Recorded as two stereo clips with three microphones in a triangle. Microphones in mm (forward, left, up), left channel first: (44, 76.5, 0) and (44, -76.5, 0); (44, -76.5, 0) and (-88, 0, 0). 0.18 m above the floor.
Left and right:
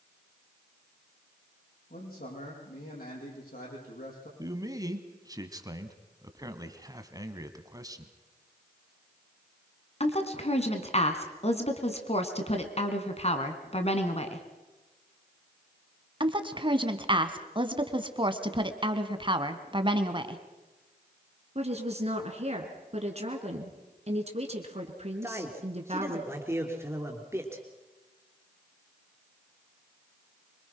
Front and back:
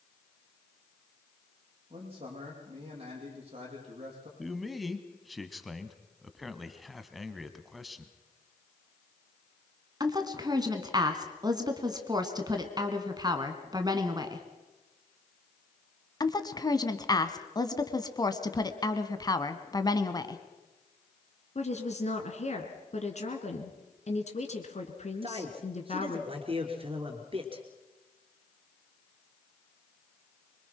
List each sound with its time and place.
1.9 s a man speaking: 100° left, 7.5 m
4.4 s a man speaking: 120° right, 1.3 m
10.0 s a woman speaking: 100° left, 1.9 m
16.2 s a woman speaking: 70° right, 1.3 m
21.6 s a woman speaking: 55° right, 2.5 m
25.2 s a man speaking: 160° right, 3 m